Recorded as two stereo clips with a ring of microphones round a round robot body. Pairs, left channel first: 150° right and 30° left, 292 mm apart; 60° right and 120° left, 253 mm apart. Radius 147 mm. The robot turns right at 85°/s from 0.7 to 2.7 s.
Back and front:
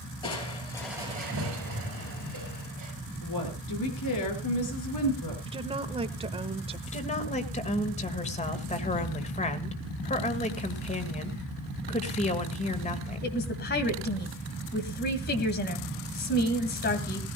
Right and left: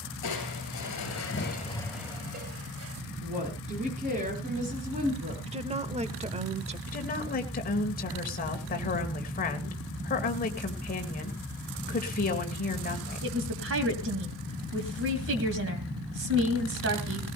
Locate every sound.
0.2 s crushing: 75° right, 5 m; by 2.9 s 95° left, 5 m
3.2 s a woman speaking: 175° right, 6 m
5.5 s a woman speaking: 85° left, 0.9 m
6.9 s a woman speaking: 95° right, 1.7 m
13.2 s a woman speaking: 160° left, 2 m